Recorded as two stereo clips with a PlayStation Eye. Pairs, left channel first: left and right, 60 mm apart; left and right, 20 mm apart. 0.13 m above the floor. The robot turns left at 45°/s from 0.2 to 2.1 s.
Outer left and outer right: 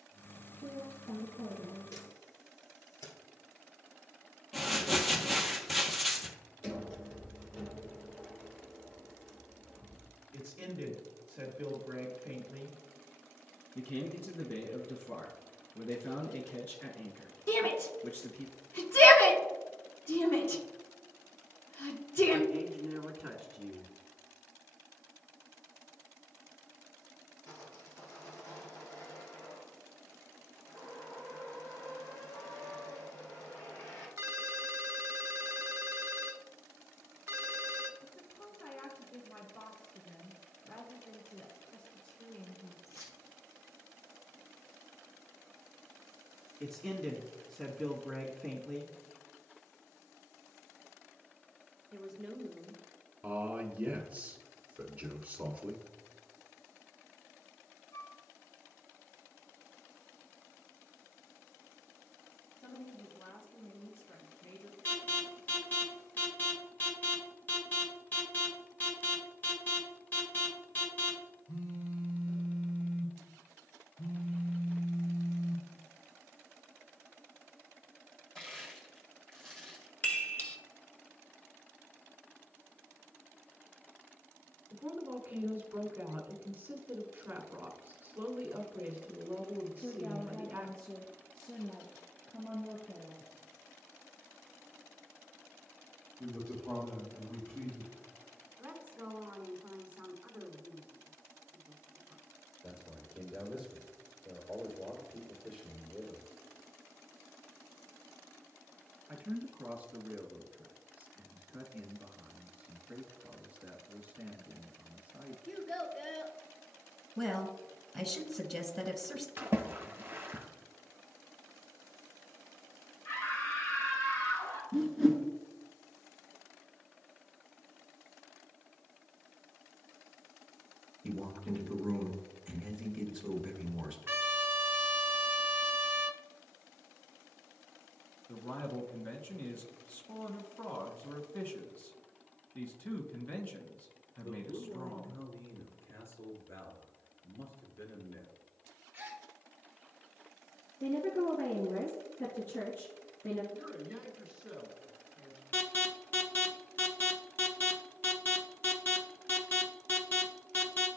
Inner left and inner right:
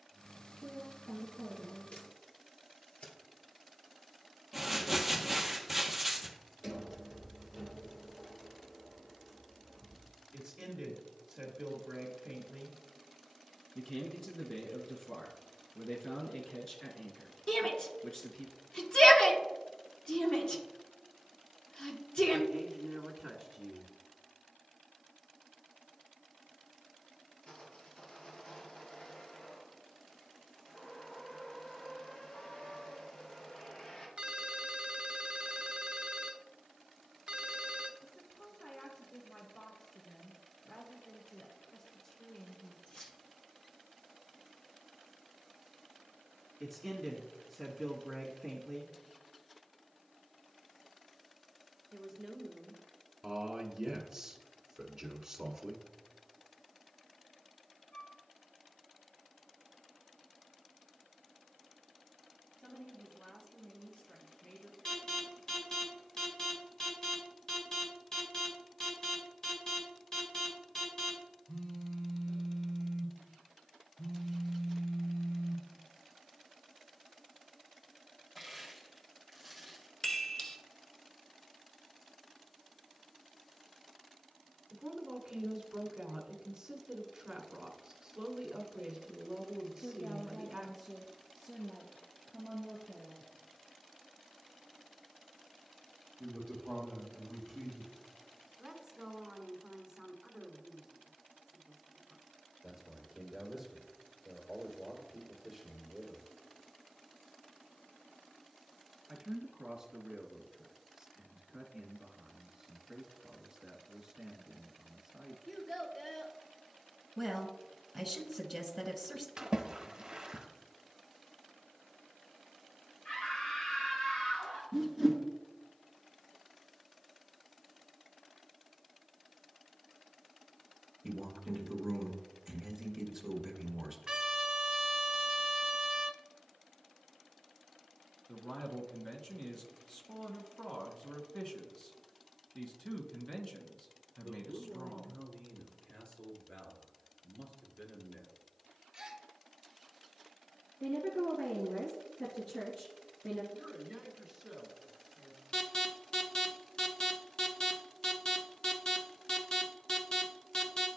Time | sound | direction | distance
0.6 | a woman speaking | 55° left | 2.5 m
1.9 | a camera shutter | 65° left (ahead or behind) | 1.5 m
4.5 | crumpling | centre (ahead or behind) | 1.1 m
6.6 | a sliding door | 10° left (ahead or behind) | 2.5 m
10.3 | a man speaking | 15° right (ahead or behind) | 1.7 m
13.8 | a man speaking | 35° left (ahead or behind) | 1.6 m
17.5 | a shout | 45° left (ahead or behind) | 1.7 m
22.5 | a man speaking | 5° right (ahead or behind) | 1.7 m
27.5 | sawing | 65° left (ahead or behind) | 2 m
34.2 | a ringtone | 50° right (ahead or behind) | 0.8 m
38.0 | a woman speaking | 35° left (ahead or behind) | 1.2 m
42.9 | keys jangling | 55° left (ahead or behind) | 1.9 m
46.6 | a man speaking | 10° left (ahead or behind) | 1.5 m
51.9 | a woman speaking | 5° right (ahead or behind) | 1.0 m
53.2 | a man speaking | 25° right (ahead or behind) | 1.2 m
57.9 | a flute | 55° left (ahead or behind) | 0.7 m
62.6 | a woman speaking | 55° left (ahead or behind) | 2.5 m
64.8 | an alarm | 35° left (ahead or behind) | 2.5 m
71.5 | a phone buzzing | 80° left | 1.5 m
78.3 | crushing | 10° left (ahead or behind) | 2.5 m
80.0 | a chime | 30° left (ahead or behind) | 0.9 m
84.7 | a woman speaking | 35° right (ahead or behind) | 1.2 m
89.8 | a woman speaking | 20° left (ahead or behind) | 1.5 m
96.2 | a man speaking | 25° left (ahead or behind) | 3.5 m
98.6 | a woman speaking | 30° right (ahead or behind) | 1.2 m
102.6 | a man speaking | 10° left (ahead or behind) | 3 m
109.1 | a man speaking | 25° right (ahead or behind) | 1.8 m
115.5 | a child speaking | 15° left (ahead or behind) | 0.8 m
117.2 | a woman speaking | 5° left (ahead or behind) | 1.2 m
119.4 | a splash | 40° right (ahead or behind) | 1.1 m
123.0 | a scream | 60° left (ahead or behind) | 2.5 m
124.7 | a whoosh | centre (ahead or behind) | 1.2 m
131.0 | a man speaking | 5° right (ahead or behind) | 2 m
134.1 | a trumpet | 40° right (ahead or behind) | 1.4 m
138.3 | a man speaking | 30° left (ahead or behind) | 1.3 m
144.2 | a man speaking | 50° left (ahead or behind) | 3 m
148.9 | a gasp | 30° right (ahead or behind) | 1.1 m
150.8 | a woman speaking | 35° left (ahead or behind) | 1.9 m
153.5 | a man speaking | 20° right (ahead or behind) | 1.6 m
155.5 | an alarm | 35° left (ahead or behind) | 1.0 m